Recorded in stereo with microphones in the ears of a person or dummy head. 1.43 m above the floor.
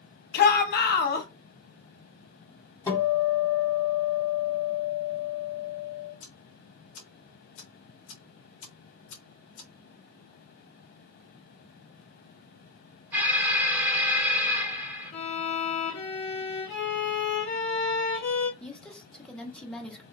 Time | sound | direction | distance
0.3 | a shout | 60° left (ahead or behind) | 0.8 m
2.9 | a guitar | 15° left (ahead or behind) | 1.7 m
6.2 | ticking | 45° left (ahead or behind) | 0.6 m
13.1 | an alarm | 10° right (ahead or behind) | 0.8 m
15.1 | a violin | 35° left (ahead or behind) | 0.6 m
18.6 | a woman speaking | 10° left (ahead or behind) | 0.6 m